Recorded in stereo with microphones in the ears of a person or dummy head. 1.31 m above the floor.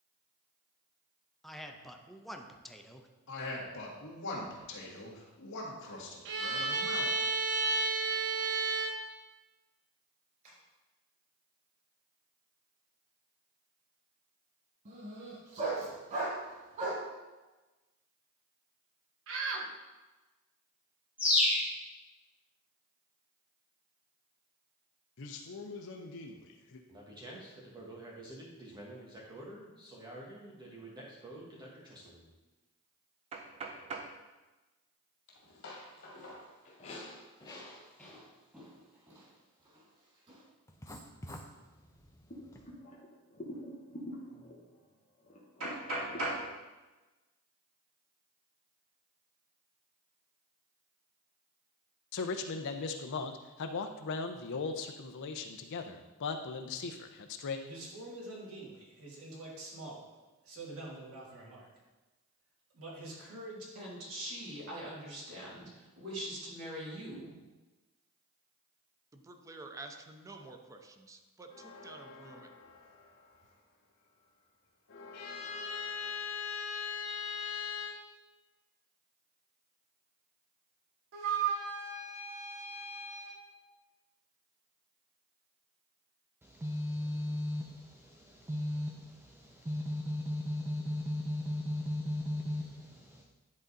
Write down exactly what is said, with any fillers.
I had but one potato. I had but one potato, one crust of bread, and a mouth. His form is ungainly. Not by chance that the burglar had visited these men in exact order, so I argued that he would next go to Doctor Trustman. Sir Richmond and Miss Grammont had walked round the old circumvallation together, but Belinda Seaford had straight. His form is ungainly, his intellect small, so developed without for a mark. But his courage... And she, I understand, wishes to marry you. The bricklayer asked her no more questions, but took down a broom and...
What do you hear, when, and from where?
1.4 s a man speaking: 5° left (ahead or behind), 0.6 m
3.3 s a man speaking: 65° left (ahead or behind), 1.7 m
6.2 s a violin: 65° right (ahead or behind), 0.9 m
10.4 s tapping: 40° right (ahead or behind), 4 m
14.8 s a dog barking: 40° right (ahead or behind), 4 m
19.3 s a shout: 70° right (ahead or behind), 1.3 m
21.2 s a bird: 5° right (ahead or behind), 1.6 m
25.2 s a man speaking: 65° left (ahead or behind), 0.6 m
26.9 s a man speaking: 20° right (ahead or behind), 1.5 m
33.3 s knocking: 35° right (ahead or behind), 0.6 m
35.3 s footsteps: 60° left (ahead or behind), 2.5 m; by 40.5 s 30° right (ahead or behind), 3 m
40.7 s writing: 20° left (ahead or behind), 0.6 m
42.3 s boiling: 35° left (ahead or behind), 1.1 m
45.6 s knocking: 90° right, 3 m
52.1 s a man speaking: 65° left (ahead or behind), 0.7 m
57.7 s a man speaking: 75° right (ahead or behind), 3 m
63.8 s a woman speaking: 80° right, 3 m
69.1 s a man speaking: 20° right (ahead or behind), 0.7 m
71.5 s a bell: 70° left (ahead or behind), 1.3 m
75.1 s a violin: 50° left (ahead or behind), 1.0 m
81.1 s a flute: 65° right (ahead or behind), 1.7 m
86.4 s a phone buzzing: 10° right (ahead or behind), 0.7 m